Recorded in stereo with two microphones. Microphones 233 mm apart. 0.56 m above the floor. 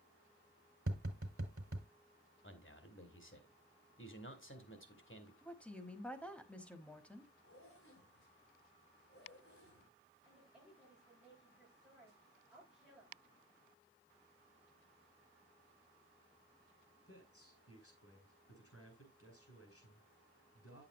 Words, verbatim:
Undoubtedly, he said. These are not sentiments which can be... What do you mean by that, Mister Morton? Anybody's been making her story. I'll kill him. This, he exclaimed, with a triumphant gesticulation, doth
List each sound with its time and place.
0.9 s tapping: 70° right (ahead or behind), 1.4 m
2.4 s a man speaking: 55° left (ahead or behind), 1.6 m
5.4 s a woman speaking: 5° left (ahead or behind), 1.1 m
7.4 s a zipper: 65° left (ahead or behind), 3.5 m
10.2 s a woman speaking: 5° right (ahead or behind), 8 m
17.1 s a man speaking: 75° left (ahead or behind), 4 m